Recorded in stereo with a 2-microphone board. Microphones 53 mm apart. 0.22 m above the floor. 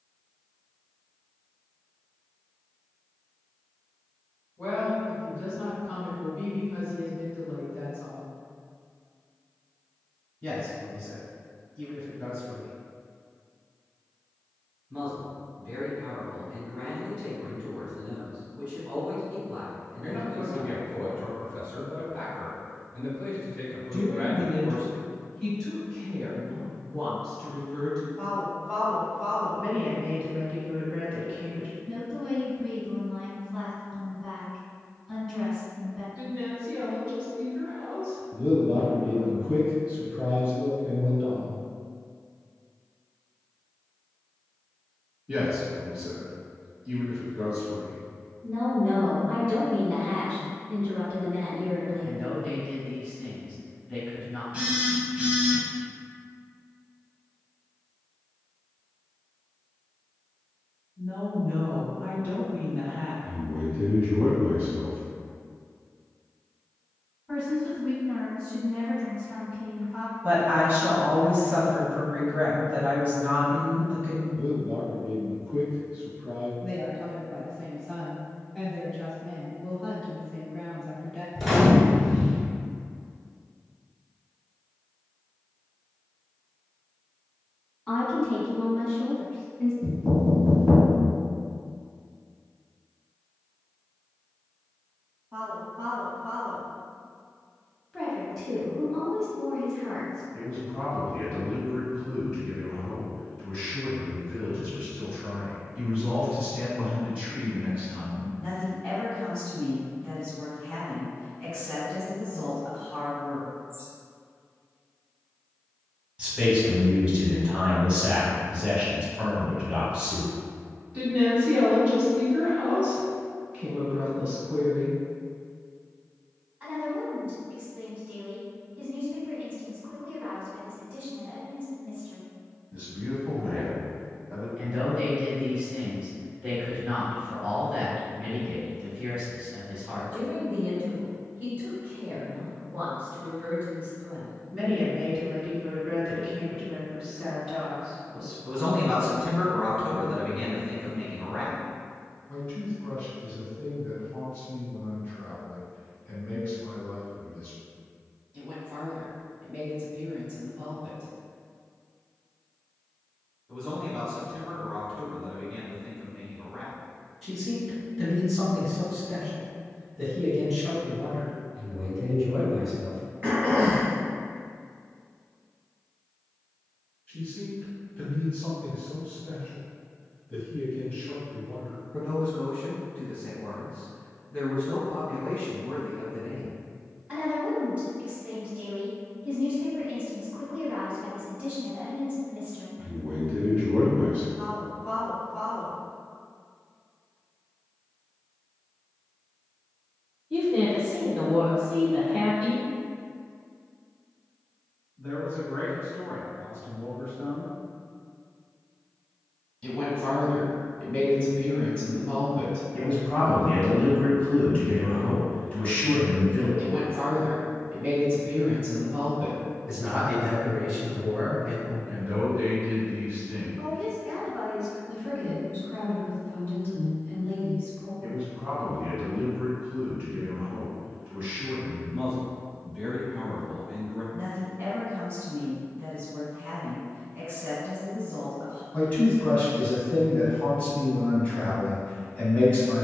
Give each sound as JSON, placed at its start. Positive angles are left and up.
{"t": 4.6, "sound": "a woman speaking", "side_deg": 20, "distance_m": 1.7}
{"t": 10.4, "sound": "a man speaking", "side_deg": 15, "distance_m": 1.4}
{"t": 14.9, "sound": "a man speaking", "side_deg": -25, "distance_m": 1.9}
{"t": 20.0, "sound": "a man speaking", "side_deg": 25, "distance_m": 1.7}
{"t": 23.9, "sound": "a woman speaking", "side_deg": 10, "distance_m": 1.1}
{"t": 28.2, "sound": "a woman speaking", "side_deg": -15, "distance_m": 1.9}
{"t": 29.6, "sound": "a woman speaking", "side_deg": -30, "distance_m": 1.1}
{"t": 31.9, "sound": "a woman speaking", "side_deg": 0, "distance_m": 1.7}
{"t": 36.1, "sound": "a woman speaking", "side_deg": -20, "distance_m": 1.8}
{"t": 38.3, "sound": "a man speaking", "side_deg": -25, "distance_m": 1.1}
{"t": 45.3, "sound": "a man speaking", "side_deg": -10, "distance_m": 1.0}
{"t": 48.4, "sound": "a woman speaking", "side_deg": -20, "distance_m": 1.7}
{"t": 52.0, "sound": "a man speaking", "side_deg": 20, "distance_m": 1.3}
{"t": 54.5, "sound": "a phone buzzing", "side_deg": -25, "distance_m": 0.5}
{"t": 61.0, "sound": "a woman speaking", "side_deg": 35, "distance_m": 1.4}
{"t": 63.2, "sound": "a man speaking", "side_deg": -35, "distance_m": 1.5}
{"t": 67.3, "sound": "a woman speaking", "side_deg": 20, "distance_m": 1.4}
{"t": 70.2, "sound": "a woman speaking", "side_deg": -35, "distance_m": 1.1}
{"t": 74.3, "sound": "a man speaking", "side_deg": -20, "distance_m": 1.0}
{"t": 76.6, "sound": "a woman speaking", "side_deg": 0, "distance_m": 1.0}
{"t": 81.3, "sound": "a gunshot", "side_deg": 5, "distance_m": 0.8}
{"t": 87.9, "sound": "a woman speaking", "side_deg": 15, "distance_m": 1.4}
{"t": 89.8, "sound": "knocking", "side_deg": 0, "distance_m": 1.8}
{"t": 95.3, "sound": "a woman speaking", "side_deg": -35, "distance_m": 1.3}
{"t": 97.9, "sound": "a woman speaking", "side_deg": 5, "distance_m": 1.0}
{"t": 100.3, "sound": "a man speaking", "side_deg": 10, "distance_m": 1.7}
{"t": 105.8, "sound": "a man speaking", "side_deg": -20, "distance_m": 1.8}
{"t": 108.4, "sound": "a woman speaking", "side_deg": 15, "distance_m": 1.4}
{"t": 113.7, "sound": "a bird", "side_deg": -45, "distance_m": 0.6}
{"t": 116.2, "sound": "a man speaking", "side_deg": -20, "distance_m": 1.2}
{"t": 120.9, "sound": "a woman speaking", "side_deg": -20, "distance_m": 1.1}
{"t": 126.6, "sound": "a woman speaking", "side_deg": -30, "distance_m": 1.5}
{"t": 132.7, "sound": "a man speaking", "side_deg": -25, "distance_m": 1.1}
{"t": 134.6, "sound": "a man speaking", "side_deg": -15, "distance_m": 0.9}
{"t": 140.1, "sound": "a woman speaking", "side_deg": -35, "distance_m": 1.2}
{"t": 144.5, "sound": "a woman speaking", "side_deg": -10, "distance_m": 1.9}
{"t": 148.4, "sound": "a man speaking", "side_deg": 0, "distance_m": 1.7}
{"t": 152.3, "sound": "a man speaking", "side_deg": 20, "distance_m": 1.3}
{"t": 158.3, "sound": "a woman speaking", "side_deg": -25, "distance_m": 1.2}
{"t": 163.5, "sound": "a man speaking", "side_deg": 15, "distance_m": 1.0}
{"t": 167.2, "sound": "a man speaking", "side_deg": -5, "distance_m": 1.7}
{"t": 171.5, "sound": "a man speaking", "side_deg": 0, "distance_m": 1.9}
{"t": 173.2, "sound": "throat clearing", "side_deg": -35, "distance_m": 1.9}
{"t": 177.1, "sound": "a man speaking", "side_deg": 25, "distance_m": 1.4}
{"t": 181.9, "sound": "a man speaking", "side_deg": 25, "distance_m": 1.6}
{"t": 187.1, "sound": "a woman speaking", "side_deg": -25, "distance_m": 1.0}
{"t": 192.8, "sound": "a man speaking", "side_deg": -25, "distance_m": 1.7}
{"t": 194.4, "sound": "a woman speaking", "side_deg": -5, "distance_m": 1.2}
{"t": 200.3, "sound": "a woman speaking", "side_deg": -5, "distance_m": 1.5}
{"t": 205.0, "sound": "a man speaking", "side_deg": 25, "distance_m": 1.1}
{"t": 209.6, "sound": "a woman speaking", "side_deg": 20, "distance_m": 1.2}
{"t": 212.7, "sound": "a man speaking", "side_deg": 25, "distance_m": 1.1}
{"t": 216.6, "sound": "a woman speaking", "side_deg": -20, "distance_m": 1.0}
{"t": 219.7, "sound": "a man speaking", "side_deg": -10, "distance_m": 1.4}
{"t": 221.9, "sound": "a man speaking", "side_deg": -25, "distance_m": 1.1}
{"t": 223.6, "sound": "a woman speaking", "side_deg": 10, "distance_m": 1.3}
{"t": 224.9, "sound": "a woman speaking", "side_deg": 35, "distance_m": 1.2}
{"t": 228.0, "sound": "a man speaking", "side_deg": -20, "distance_m": 1.6}
{"t": 231.9, "sound": "a man speaking", "side_deg": -10, "distance_m": 1.0}
{"t": 234.1, "sound": "a woman speaking", "side_deg": -50, "distance_m": 1.6}
{"t": 238.7, "sound": "a man speaking", "side_deg": 25, "distance_m": 1.1}